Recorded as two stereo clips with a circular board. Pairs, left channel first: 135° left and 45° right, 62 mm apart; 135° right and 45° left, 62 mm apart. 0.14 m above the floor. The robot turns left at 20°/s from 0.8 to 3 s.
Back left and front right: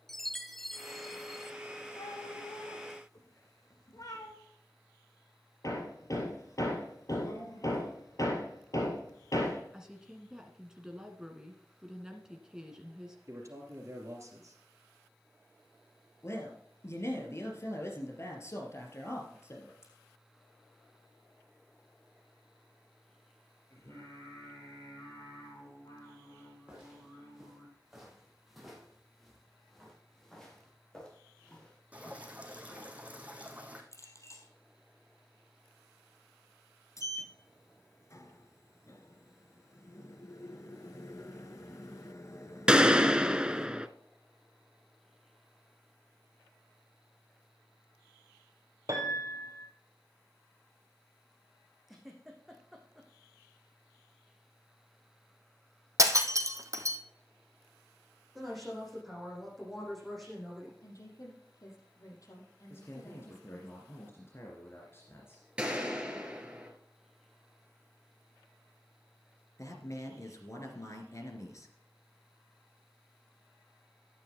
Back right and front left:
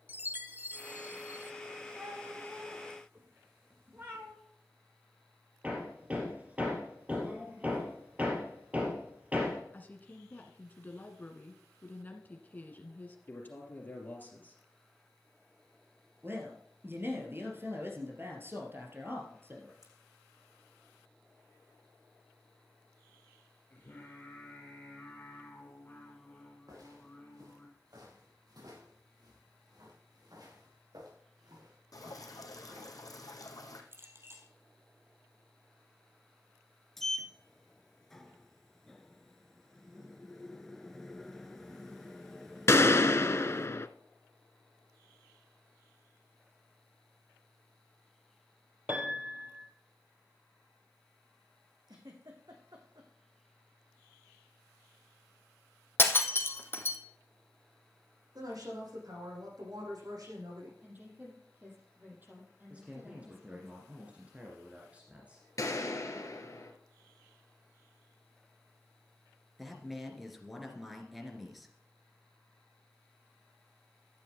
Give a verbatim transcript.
As he came back into the library with an empty cage in his... They were talking of their losses. Well, you know, the old fellow isn't a bad sort after all, so... Then I shut off the power and let the waters rush in over the... And Jacob is Rachel. And his campaigns were carried on almost entirely without expense. That man is one of my enemies.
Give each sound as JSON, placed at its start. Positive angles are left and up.
{"t": 0.1, "sound": "a chime", "azimuth_deg": 50, "distance_m": 0.6}
{"t": 2.0, "sound": "a cat meowing", "azimuth_deg": 125, "distance_m": 3.0}
{"t": 5.6, "sound": "hammering", "azimuth_deg": 110, "distance_m": 3.0}
{"t": 9.7, "sound": "a woman speaking", "azimuth_deg": -115, "distance_m": 1.6}
{"t": 13.3, "sound": "a man speaking", "azimuth_deg": -80, "distance_m": 3.0}
{"t": 16.2, "sound": "a man speaking", "azimuth_deg": 95, "distance_m": 2.5}
{"t": 19.8, "sound": "a pop", "azimuth_deg": 35, "distance_m": 8.5}
{"t": 23.7, "sound": "singing", "azimuth_deg": 170, "distance_m": 4.0}
{"t": 26.7, "sound": "footsteps", "azimuth_deg": 35, "distance_m": 6.0}
{"t": 31.9, "sound": "dripping", "azimuth_deg": -115, "distance_m": 2.0}
{"t": 33.9, "sound": "a clink", "azimuth_deg": 95, "distance_m": 2.5}
{"t": 37.0, "sound": "a sliding door", "azimuth_deg": 145, "distance_m": 0.9}
{"t": 42.7, "sound": "a gunshot", "azimuth_deg": -115, "distance_m": 0.6}
{"t": 48.9, "sound": "a piano", "azimuth_deg": -15, "distance_m": 2.0}
{"t": 51.9, "sound": "a giggle", "azimuth_deg": 40, "distance_m": 2.5}
{"t": 56.0, "sound": "breaking glass", "azimuth_deg": -80, "distance_m": 1.4}
{"t": 58.4, "sound": "a woman speaking", "azimuth_deg": 45, "distance_m": 7.5}
{"t": 60.8, "sound": "a woman speaking", "azimuth_deg": 105, "distance_m": 4.5}
{"t": 62.7, "sound": "a man speaking", "azimuth_deg": 105, "distance_m": 2.0}
{"t": 65.6, "sound": "a gunshot", "azimuth_deg": -115, "distance_m": 1.9}
{"t": 69.6, "sound": "a man speaking", "azimuth_deg": 135, "distance_m": 2.5}